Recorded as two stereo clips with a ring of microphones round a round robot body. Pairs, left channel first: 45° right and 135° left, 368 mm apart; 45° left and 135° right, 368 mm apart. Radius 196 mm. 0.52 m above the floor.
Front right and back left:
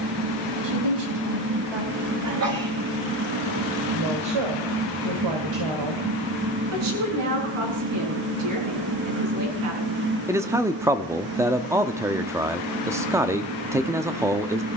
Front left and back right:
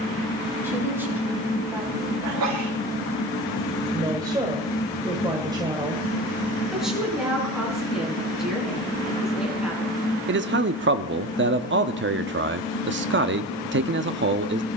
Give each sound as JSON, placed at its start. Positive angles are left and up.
{"t": 0.6, "sound": "a woman speaking", "azimuth_deg": 140, "distance_m": 5.0}
{"t": 2.2, "sound": "a sneeze", "azimuth_deg": -175, "distance_m": 3.5}
{"t": 3.9, "sound": "a woman speaking", "azimuth_deg": 145, "distance_m": 2.0}
{"t": 6.7, "sound": "a woman speaking", "azimuth_deg": 135, "distance_m": 6.0}
{"t": 10.3, "sound": "a man speaking", "azimuth_deg": -150, "distance_m": 0.7}